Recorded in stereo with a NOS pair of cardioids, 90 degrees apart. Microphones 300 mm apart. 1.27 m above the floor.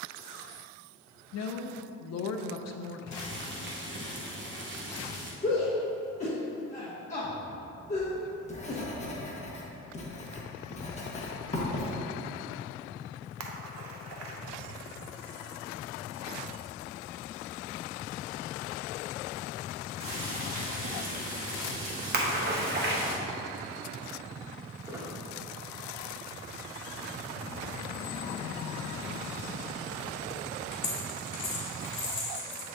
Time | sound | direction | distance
1.3 | a woman speaking | 60° left | 0.6 m
3.1 | boiling | 40° right | 1.2 m
5.4 | a shout | 20° left | 1.5 m
8.0 | writing | 20° left | 1.4 m
13.4 | a splash | 60° right | 0.8 m
20.0 | boiling | 60° right | 1.7 m
22.1 | a splash | 35° right | 1.0 m
24.9 | a squeak | 10° right | 1.7 m
30.7 | a dropped coin | 40° left | 1.8 m